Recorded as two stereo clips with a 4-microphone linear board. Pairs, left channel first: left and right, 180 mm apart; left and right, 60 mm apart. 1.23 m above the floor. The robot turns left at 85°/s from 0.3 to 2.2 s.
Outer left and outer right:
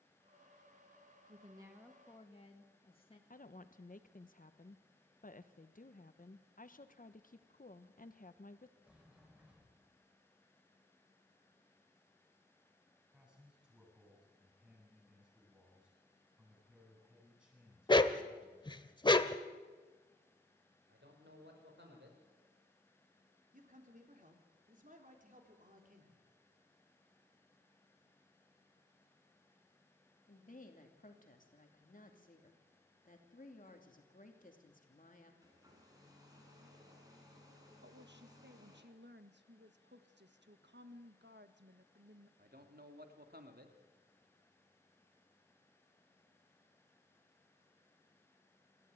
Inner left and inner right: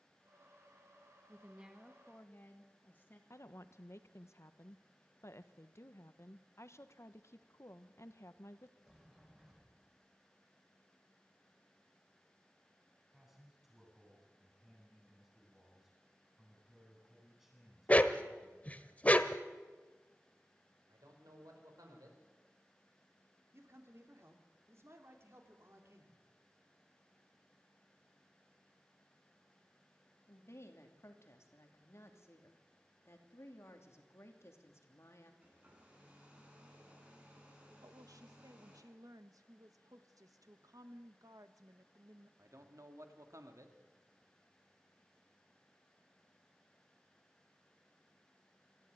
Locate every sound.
1.3 s a woman speaking: 135° right, 1.8 m; by 3.2 s 150° left, 1.8 m
3.3 s a woman speaking: 50° left (ahead or behind), 1.2 m
8.8 s a sliding door: 5° right (ahead or behind), 4 m
13.1 s a man speaking: 5° right (ahead or behind), 8 m
17.9 s a dog barking: 25° left (ahead or behind), 1.0 m
20.9 s a man speaking: 80° right, 5.5 m
23.5 s a man speaking: 45° right (ahead or behind), 3.5 m
30.3 s a woman speaking: 50° left (ahead or behind), 2.5 m
35.4 s a hair dryer: 20° right (ahead or behind), 5.5 m
37.8 s a woman speaking: 75° right (ahead or behind), 1.4 m
42.4 s a man speaking: 60° right (ahead or behind), 2 m